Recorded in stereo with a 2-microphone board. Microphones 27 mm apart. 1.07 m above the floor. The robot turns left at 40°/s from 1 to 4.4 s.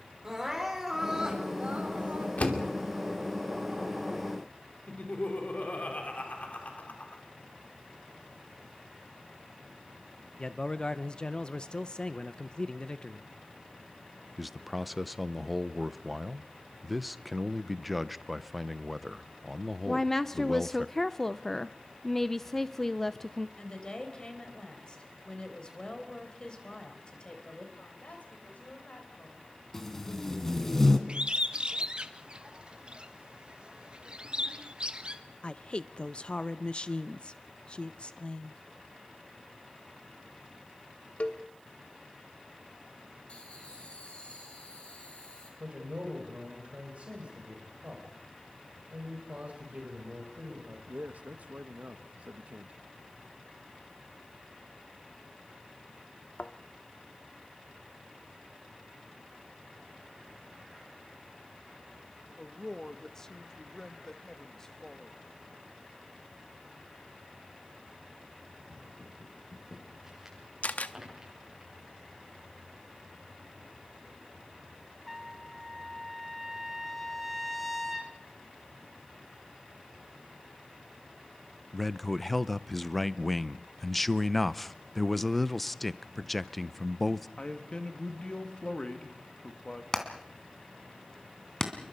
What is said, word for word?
Yet Beauregard and his generals were still sanguine of completing the victory. Is the process on the whole worthwhile? This can only be judged by finding whether, on the whole, why Master was so careful of her, may be safely left to con- And the day came at last, when it was well worth his while to take the little... I hate those horrid machines, she exclaimed. Such a noble girl transcends the gift of thought, and we pause to give it a more clear thought. Yes, that's right enough, said the king. A roar that seemed to rend the heavens followed. Redcoat held up his right wing, and sure enough, there was a little stick projecting from both. I have been a good deal flurried, replied.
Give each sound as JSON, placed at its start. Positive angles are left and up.
{"t": 0.2, "sound": "crying", "azimuth_deg": -15, "distance_m": 4.0}
{"t": 2.4, "sound": "a door slam", "side_deg": 70, "distance_m": 2.5}
{"t": 4.9, "sound": "laughter", "side_deg": 75, "distance_m": 3.5}
{"t": 10.4, "sound": "a man speaking", "side_deg": 40, "distance_m": 0.9}
{"t": 14.4, "sound": "a man speaking", "side_deg": 0, "distance_m": 0.7}
{"t": 19.9, "sound": "a woman speaking", "side_deg": 15, "distance_m": 0.6}
{"t": 23.6, "sound": "a woman speaking", "side_deg": 35, "distance_m": 4.5}
{"t": 27.8, "sound": "a woman speaking", "side_deg": 80, "distance_m": 5.5}
{"t": 29.7, "sound": "tape being pulled", "side_deg": 15, "distance_m": 2.0}
{"t": 31.1, "sound": "a bird", "side_deg": -40, "distance_m": 1.4}
{"t": 35.4, "sound": "a woman speaking", "side_deg": 45, "distance_m": 0.6}
{"t": 41.2, "sound": "a cowbell", "side_deg": 60, "distance_m": 1.3}
{"t": 43.3, "sound": "laughter", "side_deg": 50, "distance_m": 7.5}
{"t": 45.6, "sound": "a man speaking", "side_deg": -55, "distance_m": 4.5}
{"t": 50.9, "sound": "a man speaking", "side_deg": -70, "distance_m": 1.5}
{"t": 56.4, "sound": "a thud", "side_deg": 65, "distance_m": 1.1}
{"t": 62.4, "sound": "a woman speaking", "side_deg": 20, "distance_m": 1.0}
{"t": 68.5, "sound": "footsteps", "side_deg": -10, "distance_m": 9.5}
{"t": 70.6, "sound": "a camera shutter", "side_deg": 75, "distance_m": 0.9}
{"t": 75.1, "sound": "a trumpet", "side_deg": 0, "distance_m": 2.5}
{"t": 81.7, "sound": "a man speaking", "side_deg": 10, "distance_m": 0.6}
{"t": 87.4, "sound": "a man speaking", "side_deg": 40, "distance_m": 2.0}
{"t": 89.9, "sound": "hammering", "side_deg": 20, "distance_m": 2.5}